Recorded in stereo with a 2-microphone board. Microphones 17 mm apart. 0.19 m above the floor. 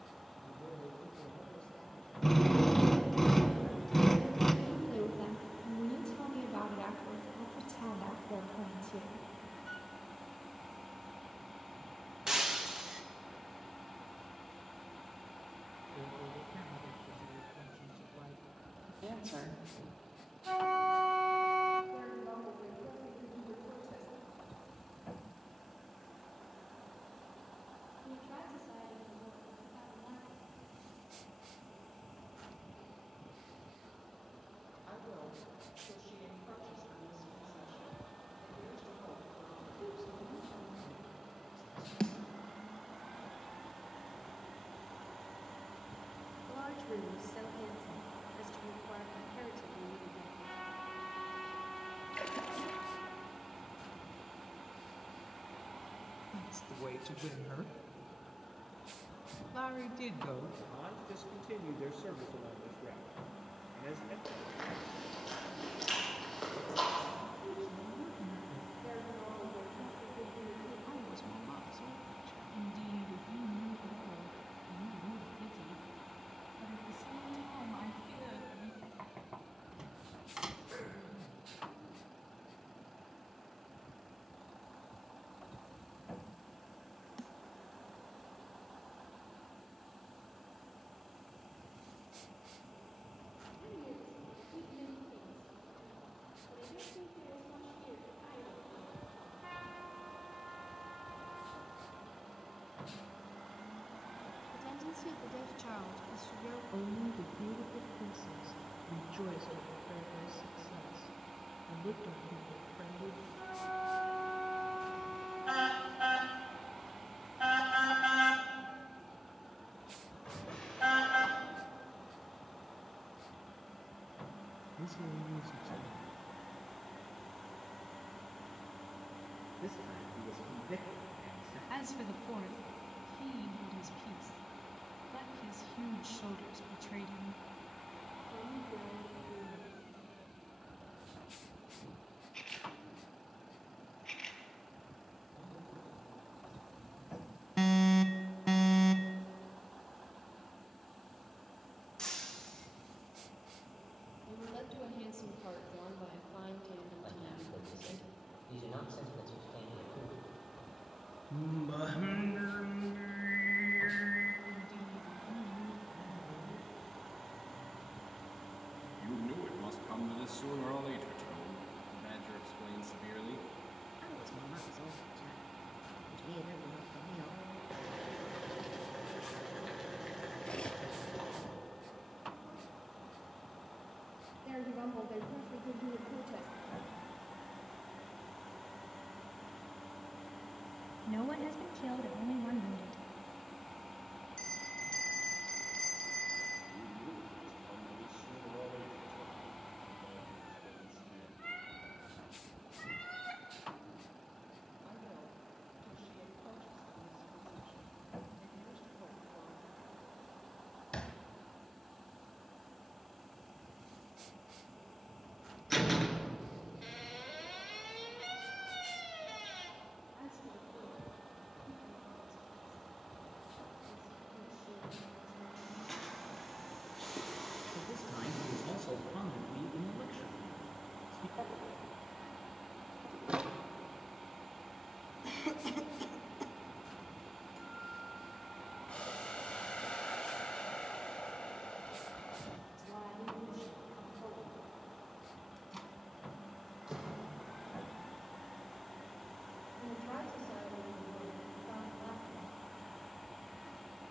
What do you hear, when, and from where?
0.4 s a man speaking: 75° left (ahead or behind), 9.5 m
2.2 s a drill: 15° left (ahead or behind), 1.5 m
4.6 s a woman speaking: 35° left (ahead or behind), 5 m
9.7 s a flute: 20° left (ahead or behind), 1.4 m
12.3 s breaking glass: 35° right (ahead or behind), 1.8 m
15.9 s a man speaking: 60° right (ahead or behind), 2.5 m
19.0 s a woman speaking: 75° right (ahead or behind), 5.5 m
20.4 s a flute: 25° right (ahead or behind), 1.2 m
21.9 s a woman speaking: 10° right (ahead or behind), 10 m
28.0 s a woman speaking: 10° right (ahead or behind), 5.5 m
34.9 s a woman speaking: 5° left (ahead or behind), 8 m
39.6 s a man speaking: 20° right (ahead or behind), 7.5 m
42.0 s a snare drum: 45° left (ahead or behind), 1.7 m
46.5 s a woman speaking: 25° left (ahead or behind), 1.4 m
50.4 s a trumpet: 20° left (ahead or behind), 6 m
52.1 s a splash: 65° left (ahead or behind), 2 m
56.3 s a woman speaking: 25° left (ahead or behind), 1.5 m
60.6 s a man speaking: 30° right (ahead or behind), 3 m
64.2 s chewing: 5° left (ahead or behind), 8 m
67.2 s a man speaking: 45° right (ahead or behind), 3 m
68.8 s a woman speaking: 35° right (ahead or behind), 4 m
70.9 s a woman speaking: 25° left (ahead or behind), 1.1 m
72.5 s a woman speaking: 10° right (ahead or behind), 1.5 m
78.8 s knocking: 35° right (ahead or behind), 1.0 m
80.7 s throat clearing: 75° right (ahead or behind), 6 m
87.2 s a snare drum: 10° left (ahead or behind), 0.6 m
93.6 s a woman speaking: 65° left (ahead or behind), 4.5 m
99.4 s a trumpet: 15° right (ahead or behind), 4.5 m
104.5 s a woman speaking: 25° left (ahead or behind), 1.4 m
106.7 s a woman speaking: 55° right (ahead or behind), 2.5 m
113.3 s a flute: 15° right (ahead or behind), 9 m
115.5 s a car horn: 60° right (ahead or behind), 7.5 m
120.2 s an explosion: 65° left (ahead or behind), 7 m
124.8 s a man speaking: 10° right (ahead or behind), 1.2 m
129.6 s a man speaking: 65° right (ahead or behind), 2.5 m
131.7 s a woman speaking: centre (ahead or behind), 1.5 m
138.3 s a woman speaking: centre (ahead or behind), 3 m
142.3 s a camera shutter: 30° left (ahead or behind), 2.5 m
145.3 s a man speaking: 75° right (ahead or behind), 6 m
147.6 s an alarm: 5° left (ahead or behind), 0.8 m
152.0 s breaking glass: 35° left (ahead or behind), 2.5 m
154.3 s a woman speaking: 35° left (ahead or behind), 4.5 m
157.0 s a man speaking: 65° left (ahead or behind), 7.5 m
161.3 s singing: 20° left (ahead or behind), 2.5 m
164.4 s a woman speaking: 30° left (ahead or behind), 2.5 m
165.9 s a woman speaking: 45° left (ahead or behind), 4.5 m
169.0 s a man speaking: 15° left (ahead or behind), 1.6 m
174.0 s a woman speaking: 10° left (ahead or behind), 2 m
177.7 s boiling: 20° right (ahead or behind), 7 m
180.4 s cutlery clinking: 70° left (ahead or behind), 2 m
184.4 s a woman speaking: 70° right (ahead or behind), 4 m
191.1 s a woman speaking: 25° left (ahead or behind), 1.3 m
194.4 s a bell: 55° left (ahead or behind), 3 m
196.7 s a man speaking: 55° right (ahead or behind), 6 m
201.4 s a cat meowing: 50° left (ahead or behind), 4 m
204.8 s a woman speaking: 60° right (ahead or behind), 7 m
210.9 s a thud: 55° left (ahead or behind), 1.3 m
215.7 s a door slam: 5° left (ahead or behind), 2.5 m
220.2 s a woman speaking: 45° right (ahead or behind), 7.5 m
225.6 s breathing: 5° left (ahead or behind), 6 m
227.8 s a man speaking: 15° left (ahead or behind), 2.5 m
231.4 s a drawer: 80° right, 2 m
235.2 s a cough: centre (ahead or behind), 1.3 m
237.6 s a guitar: 20° right (ahead or behind), 4.5 m
238.9 s boiling: 90° left, 2.5 m
242.7 s a woman speaking: 5° right (ahead or behind), 9 m
245.6 s a microwave: 15° left (ahead or behind), 1.6 m
246.9 s a door slam: 35° right (ahead or behind), 5.5 m
249.8 s a woman speaking: 65° left (ahead or behind), 9.5 m